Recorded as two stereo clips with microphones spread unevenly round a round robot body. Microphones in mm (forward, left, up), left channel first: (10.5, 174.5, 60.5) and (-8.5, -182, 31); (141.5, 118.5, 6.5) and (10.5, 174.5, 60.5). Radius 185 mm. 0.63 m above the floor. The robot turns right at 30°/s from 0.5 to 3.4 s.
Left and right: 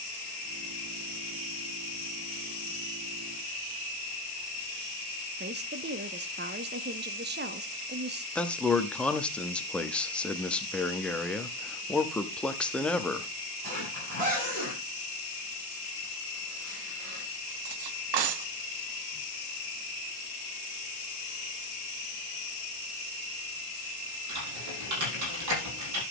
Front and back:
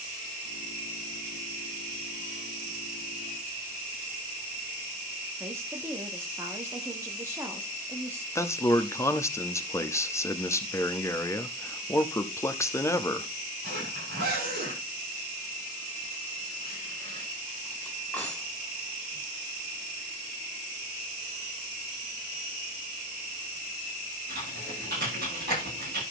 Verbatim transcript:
Place the beard as far as the hinge of the shells, and you... That's Lord Coniston's place, said Miss Berengaria, more perplexed than ever.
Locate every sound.
5.4 s a woman speaking: 105° right, 1.0 m
8.3 s a man speaking: 5° right, 1.0 m
13.6 s a zipper: 160° right, 5.5 m
17.6 s cutlery clinking: 90° right, 0.6 m
24.3 s typing on a keyboard: 140° right, 6 m